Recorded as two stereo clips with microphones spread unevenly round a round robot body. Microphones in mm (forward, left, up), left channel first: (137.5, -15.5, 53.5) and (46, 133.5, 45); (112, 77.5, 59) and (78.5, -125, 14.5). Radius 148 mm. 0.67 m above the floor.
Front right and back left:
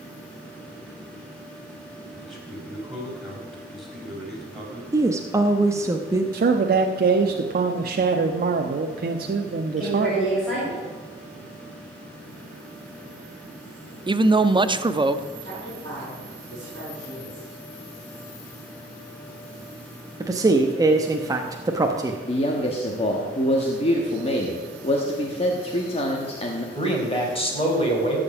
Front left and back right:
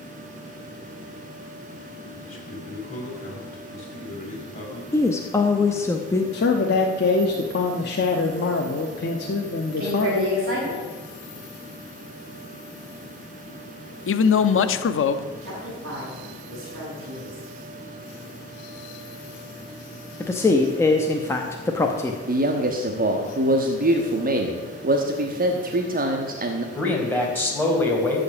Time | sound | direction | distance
2.1 | a man speaking | 30° left | 5.5 m
4.9 | a woman speaking | 170° left | 0.7 m
6.3 | a man speaking | 125° left | 0.8 m
9.8 | a woman speaking | 150° right | 3.5 m
14.1 | a man speaking | 60° left | 0.9 m
15.4 | a woman speaking | 130° right | 7 m
20.2 | a man speaking | 170° left | 0.7 m
22.3 | a man speaking | 115° right | 1.0 m
26.8 | a man speaking | straight ahead | 4 m